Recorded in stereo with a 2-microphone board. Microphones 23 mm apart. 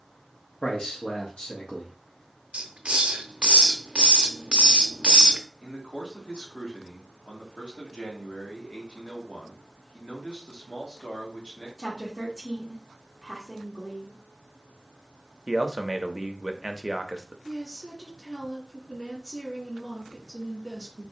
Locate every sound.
0.6 s a man speaking: 45° left (ahead or behind), 0.9 m
2.5 s a hiss: 65° right (ahead or behind), 0.6 m
5.6 s a man speaking: 60° left (ahead or behind), 2.0 m
11.8 s a woman speaking: 10° left (ahead or behind), 1.3 m
15.5 s a man speaking: 20° right (ahead or behind), 0.6 m
17.4 s a woman speaking: 5° right (ahead or behind), 2 m